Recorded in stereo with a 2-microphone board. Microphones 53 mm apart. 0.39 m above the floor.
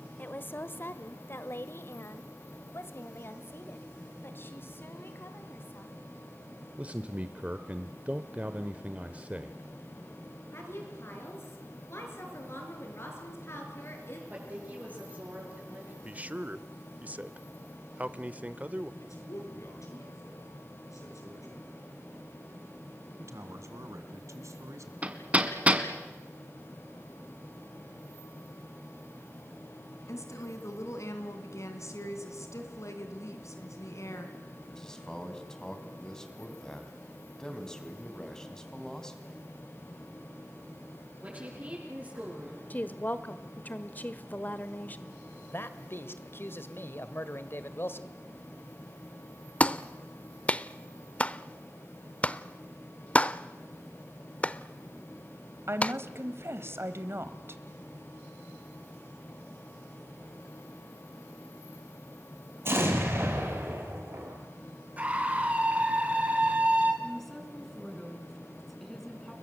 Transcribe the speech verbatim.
It was so sudden that Lady Anne was nearly unseated, but she soon recovered herself. Listen to me, Kirk, and don't doubt anything I say. Have you piles? Why suffer longer when Rosamund's pile here is but Vicky was absorbed in living? Be sure, he said. How can he think otherwise? The towers were erected two stories high. Instantly, the little animal began a series of stiff-legged leaps into the air. It is folly to talk of this or that, demonstrating the ration's philosophy. What chief heed in the schoolroom? She is welcome, returned the chief of the latter nation. That beast accuses me of murdering David Wilson. I must confess I do not.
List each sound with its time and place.
0.2 s a woman speaking: 35° left (ahead or behind), 1.2 m; by 6.0 s 45° left (ahead or behind), 3 m
6.8 s a man speaking: 25° right (ahead or behind), 1.1 m
10.5 s a woman speaking: 55° left (ahead or behind), 6 m
14.3 s a woman speaking: 30° right (ahead or behind), 8 m
16.0 s a man speaking: 30° right (ahead or behind), 0.9 m
19.0 s a man speaking: 75° left (ahead or behind), 7 m
23.2 s a man speaking: 70° right (ahead or behind), 2.5 m
25.0 s hammering: 25° right (ahead or behind), 1.9 m
30.1 s a woman speaking: 70° left (ahead or behind), 3 m
34.7 s a man speaking: 10° left (ahead or behind), 3.5 m
41.2 s a woman speaking: 30° right (ahead or behind), 9 m
42.7 s a woman speaking: 35° left (ahead or behind), 1.4 m
45.5 s a man speaking: 45° left (ahead or behind), 1.6 m
49.6 s a clap: 25° left (ahead or behind), 0.7 m
55.7 s a woman speaking: 55° right (ahead or behind), 1.8 m
62.6 s an explosion: 50° right (ahead or behind), 4.5 m
65.0 s a scream: 30° right (ahead or behind), 5 m
67.0 s a woman speaking: 5° left (ahead or behind), 4.5 m